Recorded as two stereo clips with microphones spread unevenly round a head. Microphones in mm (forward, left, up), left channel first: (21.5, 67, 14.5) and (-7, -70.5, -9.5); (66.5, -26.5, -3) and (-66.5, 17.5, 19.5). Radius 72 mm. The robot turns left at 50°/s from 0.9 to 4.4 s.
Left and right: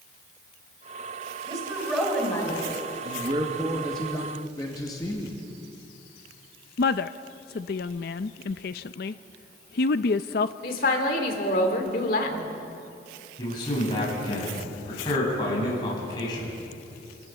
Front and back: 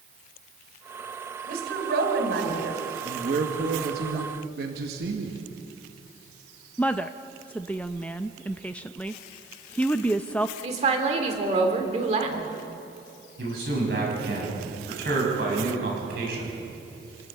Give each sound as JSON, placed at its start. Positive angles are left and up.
{"t": 1.5, "sound": "a woman speaking", "azimuth_deg": -165, "distance_m": 3.5}
{"t": 3.0, "sound": "a man speaking", "azimuth_deg": -145, "distance_m": 1.8}
{"t": 6.8, "sound": "a woman speaking", "azimuth_deg": 60, "distance_m": 0.5}
{"t": 10.6, "sound": "a woman speaking", "azimuth_deg": 110, "distance_m": 3.0}
{"t": 13.4, "sound": "a man speaking", "azimuth_deg": 140, "distance_m": 8.0}